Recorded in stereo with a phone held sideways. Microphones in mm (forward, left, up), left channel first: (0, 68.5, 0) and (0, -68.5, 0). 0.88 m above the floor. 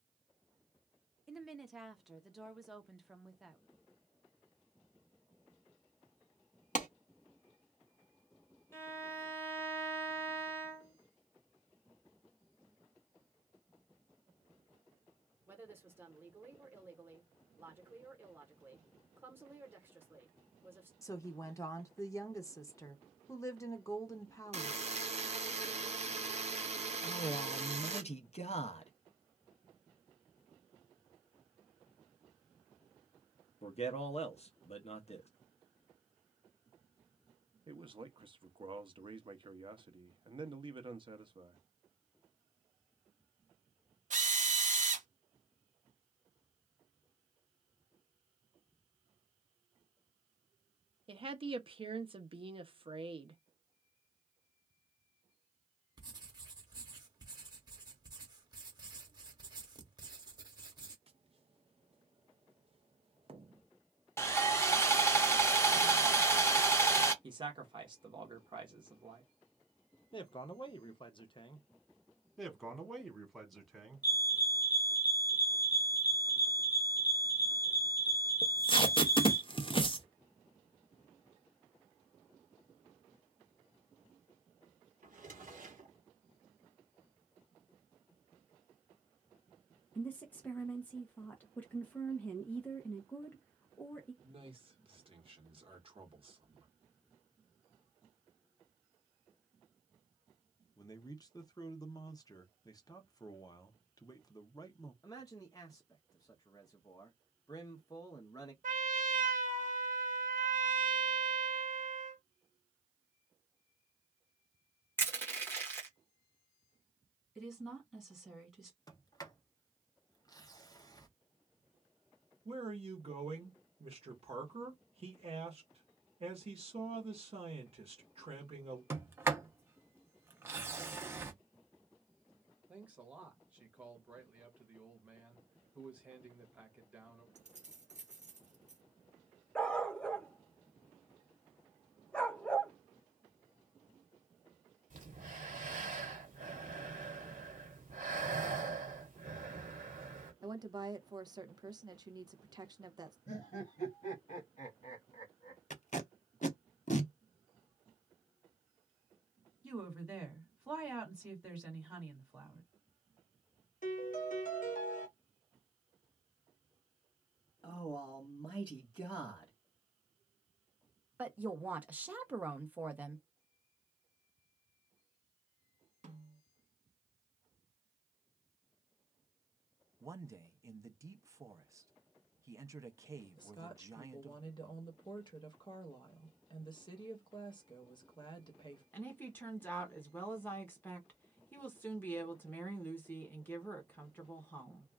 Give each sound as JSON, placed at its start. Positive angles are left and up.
{"t": 1.3, "sound": "a woman speaking", "side_deg": 0, "distance_m": 0.7}
{"t": 6.8, "sound": "a clap", "side_deg": 75, "distance_m": 0.6}
{"t": 8.7, "sound": "a violin", "side_deg": 20, "distance_m": 0.7}
{"t": 15.5, "sound": "a woman speaking", "side_deg": -15, "distance_m": 1.1}
{"t": 21.0, "sound": "a woman speaking", "side_deg": 25, "distance_m": 0.6}
{"t": 24.5, "sound": "a buzzer", "side_deg": -55, "distance_m": 0.6}
{"t": 27.0, "sound": "a man speaking", "side_deg": 50, "distance_m": 0.5}
{"t": 33.6, "sound": "a man speaking", "side_deg": 50, "distance_m": 0.6}
{"t": 37.7, "sound": "a man speaking", "side_deg": -40, "distance_m": 0.6}
{"t": 44.1, "sound": "a drill", "side_deg": -70, "distance_m": 0.8}
{"t": 51.1, "sound": "a woman speaking", "side_deg": -40, "distance_m": 0.6}
{"t": 56.0, "sound": "writing", "side_deg": -30, "distance_m": 0.9}
{"t": 61.1, "sound": "tapping", "side_deg": -45, "distance_m": 0.7}
{"t": 64.2, "sound": "sawing", "side_deg": 20, "distance_m": 0.6}
{"t": 67.2, "sound": "a man speaking", "side_deg": -35, "distance_m": 1.0}
{"t": 70.1, "sound": "a man speaking", "side_deg": 40, "distance_m": 0.6}
{"t": 72.4, "sound": "a man speaking", "side_deg": 0, "distance_m": 1.3}
{"t": 74.0, "sound": "a fire alarm", "side_deg": -5, "distance_m": 2.0}
{"t": 78.4, "sound": "tape being pulled", "side_deg": 40, "distance_m": 0.5}
{"t": 85.0, "sound": "a drawer", "side_deg": -80, "distance_m": 0.9}
{"t": 90.0, "sound": "a woman speaking", "side_deg": 10, "distance_m": 0.7}
{"t": 94.2, "sound": "a man speaking", "side_deg": -40, "distance_m": 1.2}
{"t": 100.8, "sound": "a man speaking", "side_deg": 30, "distance_m": 0.6}
{"t": 105.0, "sound": "a man speaking", "side_deg": 25, "distance_m": 0.7}
{"t": 108.6, "sound": "a trumpet", "side_deg": -70, "distance_m": 0.6}
{"t": 115.0, "sound": "crushing", "side_deg": 15, "distance_m": 1.1}
{"t": 117.3, "sound": "a woman speaking", "side_deg": 0, "distance_m": 1.6}
{"t": 118.9, "sound": "a sliding door", "side_deg": 30, "distance_m": 0.7}
{"t": 122.5, "sound": "a man speaking", "side_deg": -45, "distance_m": 1.1}
{"t": 128.9, "sound": "a sliding door", "side_deg": -20, "distance_m": 0.6}
{"t": 132.7, "sound": "a man speaking", "side_deg": -10, "distance_m": 1.3}
{"t": 137.3, "sound": "keys jangling", "side_deg": -60, "distance_m": 0.9}
{"t": 139.6, "sound": "a dog barking", "side_deg": 10, "distance_m": 0.5}
{"t": 144.9, "sound": "breathing", "side_deg": -75, "distance_m": 1.2}
{"t": 150.4, "sound": "a woman speaking", "side_deg": -30, "distance_m": 0.5}
{"t": 153.3, "sound": "laughter", "side_deg": 60, "distance_m": 1.3}
{"t": 155.7, "sound": "tape being pulled", "side_deg": 70, "distance_m": 0.5}
{"t": 159.6, "sound": "a woman speaking", "side_deg": -10, "distance_m": 1.1}
{"t": 163.8, "sound": "a piano", "side_deg": 75, "distance_m": 0.9}
{"t": 167.6, "sound": "a man speaking", "side_deg": 30, "distance_m": 1.1}
{"t": 171.2, "sound": "a woman speaking", "side_deg": -15, "distance_m": 0.6}
{"t": 176.0, "sound": "a snare drum", "side_deg": -65, "distance_m": 1.5}
{"t": 180.0, "sound": "a man speaking", "side_deg": -20, "distance_m": 0.6}
{"t": 183.4, "sound": "a woman speaking", "side_deg": 35, "distance_m": 0.9}
{"t": 188.9, "sound": "a woman speaking", "side_deg": 15, "distance_m": 0.8}